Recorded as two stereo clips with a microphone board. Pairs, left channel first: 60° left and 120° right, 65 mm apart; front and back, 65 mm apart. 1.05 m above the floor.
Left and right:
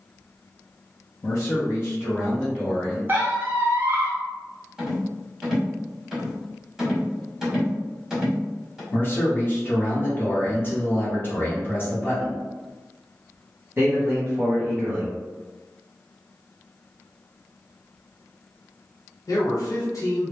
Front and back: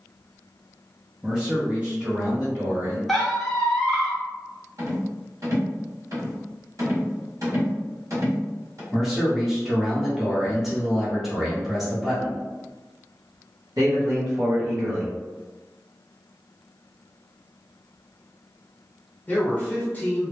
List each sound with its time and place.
1.2 s a man speaking: 95° left, 0.6 m; by 3.0 s 135° left, 1.3 m
3.1 s a squeak: 85° right, 0.7 m
4.8 s a rattle: 155° left, 1.1 m
8.9 s a man speaking: 95° left, 0.9 m
13.8 s a man speaking: 170° right, 1.0 m
19.3 s a man speaking: 55° left, 1.2 m